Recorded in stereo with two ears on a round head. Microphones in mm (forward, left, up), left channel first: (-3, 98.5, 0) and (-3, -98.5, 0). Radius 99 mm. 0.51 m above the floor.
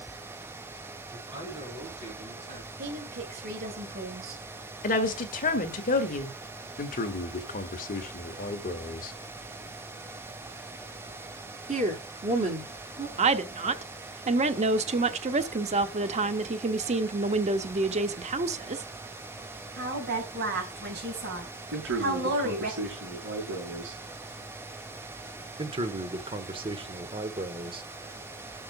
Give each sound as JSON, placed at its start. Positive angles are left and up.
{"t": 1.1, "sound": "a man speaking", "side_deg": -15, "distance_m": 6.0}
{"t": 2.8, "sound": "a woman speaking", "side_deg": -40, "distance_m": 2.5}
{"t": 4.8, "sound": "a woman speaking", "side_deg": 40, "distance_m": 1.5}
{"t": 6.8, "sound": "a man speaking", "side_deg": 40, "distance_m": 1.5}
{"t": 11.7, "sound": "a woman speaking", "side_deg": -30, "distance_m": 1.2}
{"t": 13.2, "sound": "a woman speaking", "side_deg": -30, "distance_m": 0.8}
{"t": 19.8, "sound": "a woman speaking", "side_deg": -50, "distance_m": 4.5}
{"t": 21.7, "sound": "a man speaking", "side_deg": -60, "distance_m": 6.0}
{"t": 25.6, "sound": "a man speaking", "side_deg": -25, "distance_m": 1.2}